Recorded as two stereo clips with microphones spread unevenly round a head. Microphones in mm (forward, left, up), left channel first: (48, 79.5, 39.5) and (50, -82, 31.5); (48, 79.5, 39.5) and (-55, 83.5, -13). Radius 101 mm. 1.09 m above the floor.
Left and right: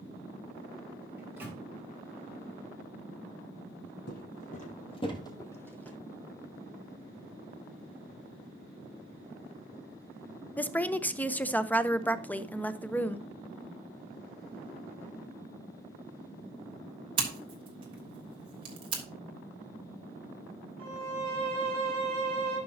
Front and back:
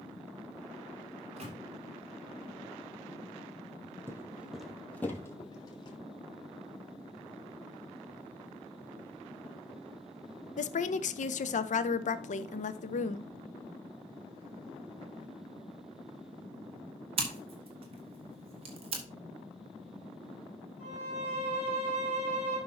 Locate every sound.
1.2 s a microwave: 170° right, 1.9 m
4.1 s footsteps: 95° left, 1.8 m; by 6.0 s 10° left, 2.5 m
10.6 s a woman speaking: 10° left, 0.8 m
17.2 s scissors: 155° right, 1.3 m
20.8 s a violin: 140° right, 5.5 m